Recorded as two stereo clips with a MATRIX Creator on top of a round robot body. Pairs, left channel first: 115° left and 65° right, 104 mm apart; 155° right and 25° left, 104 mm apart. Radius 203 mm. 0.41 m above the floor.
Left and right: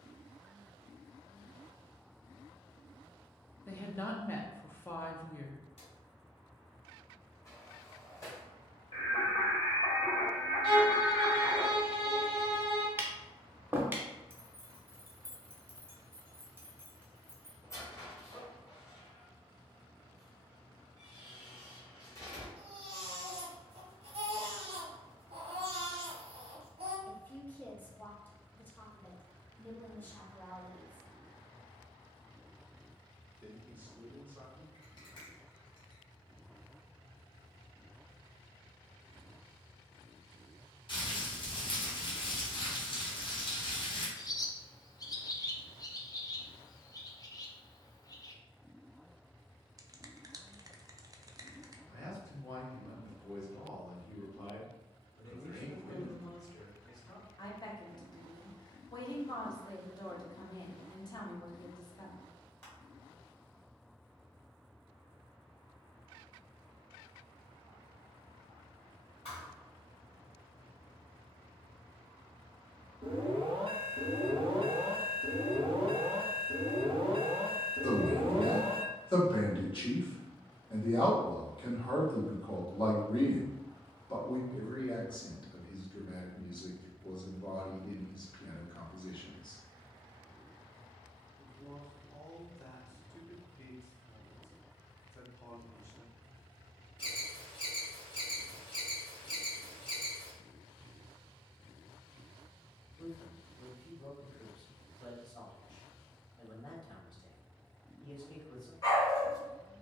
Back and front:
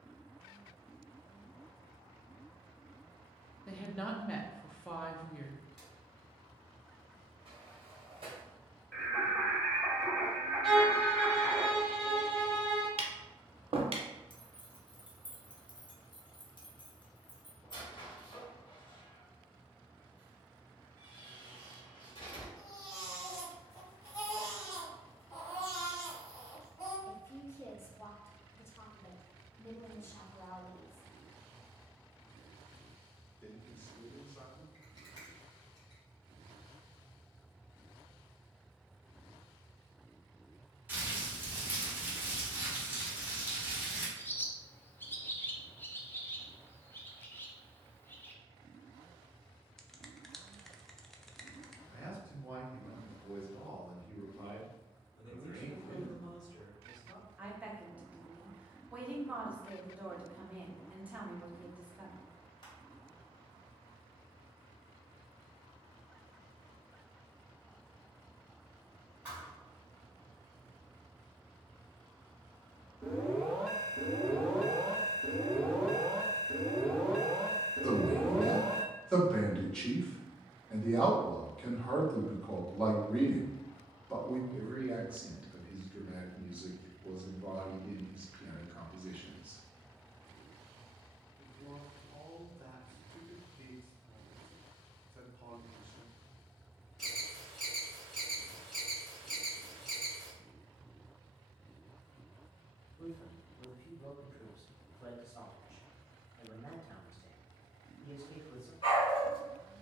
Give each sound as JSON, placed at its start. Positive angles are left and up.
{"t": 3.7, "sound": "a woman speaking", "azimuth_deg": 135, "distance_m": 0.8}
{"t": 5.8, "sound": "a drawer", "azimuth_deg": 115, "distance_m": 1.7}
{"t": 7.5, "sound": "a sliding door", "azimuth_deg": 55, "distance_m": 1.2}
{"t": 8.9, "sound": "singing", "azimuth_deg": 130, "distance_m": 1.8}
{"t": 10.6, "sound": "a violin", "azimuth_deg": 120, "distance_m": 1.4}
{"t": 13.0, "sound": "tapping", "azimuth_deg": 0, "distance_m": 0.5}
{"t": 14.3, "sound": "keys jangling", "azimuth_deg": -135, "distance_m": 0.9}
{"t": 17.6, "sound": "a squeak", "azimuth_deg": 170, "distance_m": 1.5}
{"t": 22.6, "sound": "a baby crying", "azimuth_deg": -90, "distance_m": 1.0}
{"t": 27.1, "sound": "a woman speaking", "azimuth_deg": 165, "distance_m": 1.0}
{"t": 33.4, "sound": "a man speaking", "azimuth_deg": -115, "distance_m": 1.2}
{"t": 34.7, "sound": "a rattle", "azimuth_deg": 155, "distance_m": 1.0}
{"t": 40.9, "sound": "crumpling", "azimuth_deg": 90, "distance_m": 1.3}
{"t": 44.2, "sound": "a bird", "azimuth_deg": 140, "distance_m": 0.6}
{"t": 49.8, "sound": "a finger snap", "azimuth_deg": -75, "distance_m": 0.6}
{"t": 51.9, "sound": "a man speaking", "azimuth_deg": 75, "distance_m": 1.5}
{"t": 55.1, "sound": "a man speaking", "azimuth_deg": 160, "distance_m": 1.5}
{"t": 57.4, "sound": "a woman speaking", "azimuth_deg": 95, "distance_m": 0.9}
{"t": 62.6, "sound": "crushing", "azimuth_deg": 175, "distance_m": 1.9}
{"t": 69.2, "sound": "a thud", "azimuth_deg": 100, "distance_m": 1.3}
{"t": 73.0, "sound": "an alarm", "azimuth_deg": -75, "distance_m": 1.1}
{"t": 77.8, "sound": "a man speaking", "azimuth_deg": 120, "distance_m": 1.5}
{"t": 84.5, "sound": "a man speaking", "azimuth_deg": 95, "distance_m": 1.3}
{"t": 91.4, "sound": "a man speaking", "azimuth_deg": 70, "distance_m": 0.9}
{"t": 97.0, "sound": "an alarm", "azimuth_deg": 115, "distance_m": 1.5}
{"t": 103.0, "sound": "a man speaking", "azimuth_deg": 145, "distance_m": 1.5}
{"t": 108.8, "sound": "a dog barking", "azimuth_deg": 165, "distance_m": 0.8}